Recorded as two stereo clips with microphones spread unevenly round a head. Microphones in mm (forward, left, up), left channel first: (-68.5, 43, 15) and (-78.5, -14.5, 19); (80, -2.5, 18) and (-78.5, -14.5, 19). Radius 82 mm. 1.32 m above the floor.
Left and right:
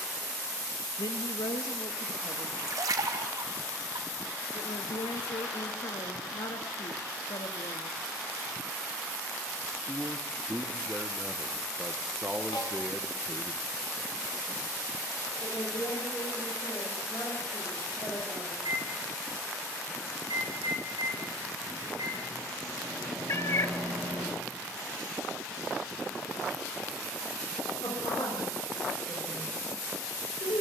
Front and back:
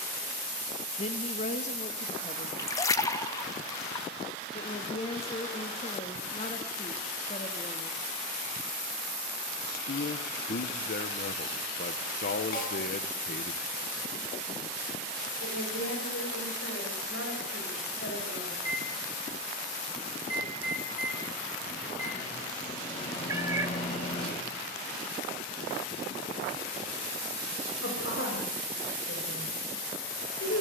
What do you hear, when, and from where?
1.0 s a woman speaking: 60° left, 1.0 m; by 2.5 s 50° left, 2 m
2.6 s a splash: 65° right, 0.9 m
4.5 s a woman speaking: 60° left, 1.6 m
9.6 s a man speaking: 25° right, 1.1 m
12.5 s a snare drum: 45° left, 4.5 m
15.4 s a woman speaking: 20° left, 6 m
18.6 s a microwave: 45° right, 9.5 m
23.3 s a cat meowing: 115° left, 1.2 m
27.8 s a woman speaking: 30° left, 5.5 m